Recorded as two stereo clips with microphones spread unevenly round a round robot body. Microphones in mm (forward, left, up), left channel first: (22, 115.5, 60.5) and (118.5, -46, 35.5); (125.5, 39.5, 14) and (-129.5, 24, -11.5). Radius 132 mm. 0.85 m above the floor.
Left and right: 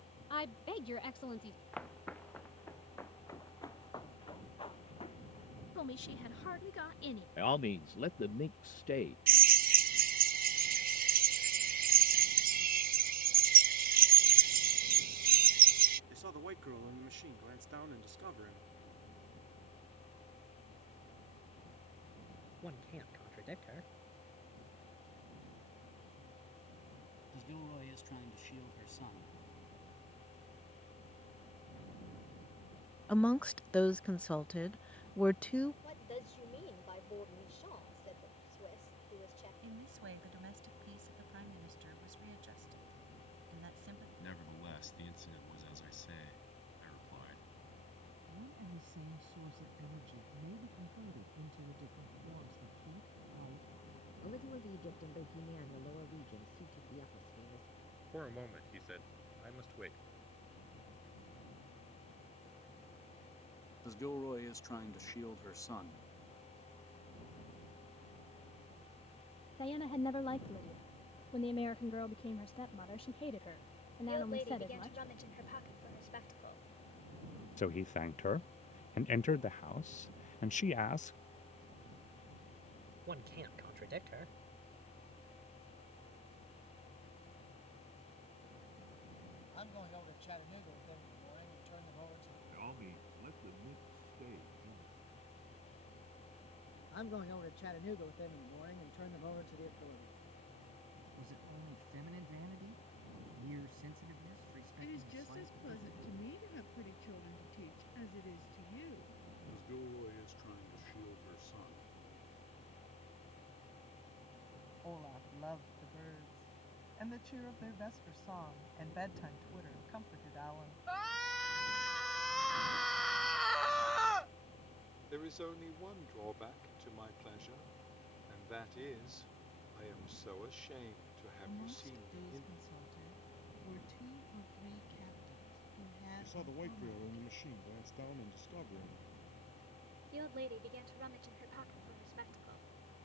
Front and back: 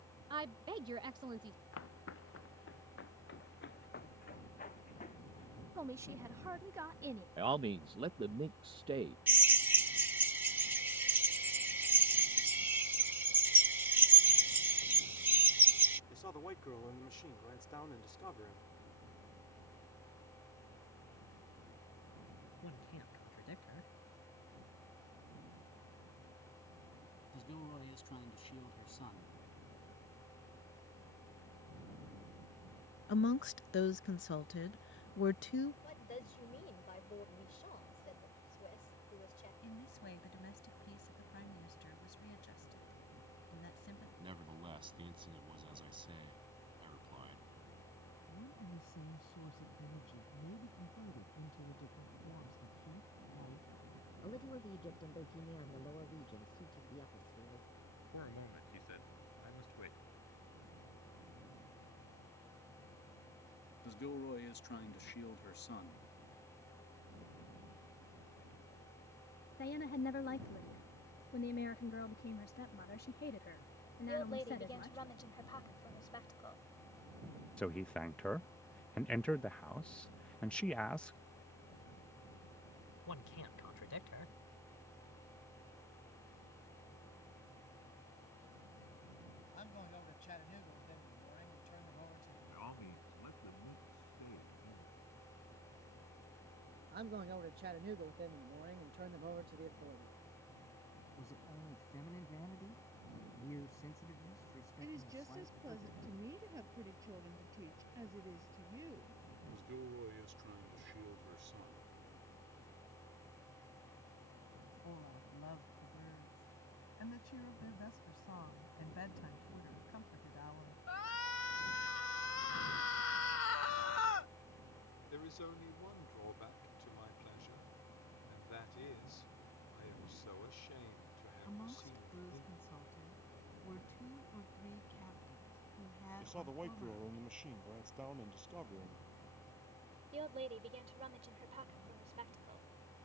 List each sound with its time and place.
0.3 s a woman speaking: 160° left
1.7 s footsteps: 40° left; by 5.7 s 70° left
5.8 s a woman speaking: 110° left
7.4 s a man speaking: 135° left
9.3 s a drill: 95° right
16.1 s a man speaking: 75° right
22.6 s a man speaking: 35° left
27.3 s a man speaking: 70° left
33.1 s a woman speaking: 30° left
35.8 s a woman speaking: 65° left
39.6 s a woman speaking: 50° right
44.2 s a man speaking: 110° left
48.3 s a woman speaking: 40° right
54.2 s a woman speaking: 75° left
58.1 s a man speaking: 30° left
63.8 s a man speaking: 45° left
69.6 s a woman speaking: 55° left
74.1 s a woman speaking: 80° left
77.6 s a man speaking: 95° left
83.1 s a man speaking: 25° right
89.5 s a man speaking: 65° left
92.5 s a man speaking: 15° right
96.9 s a man speaking: 140° left
101.2 s a man speaking: 75° right
104.8 s a woman speaking: 105° left
109.5 s a man speaking: 140° left
114.8 s a woman speaking: 35° left
120.9 s a shout: 30° left
125.1 s a man speaking: 25° left
131.4 s a woman speaking: 85° left
136.2 s a man speaking: 95° left
140.1 s a woman speaking: 110° right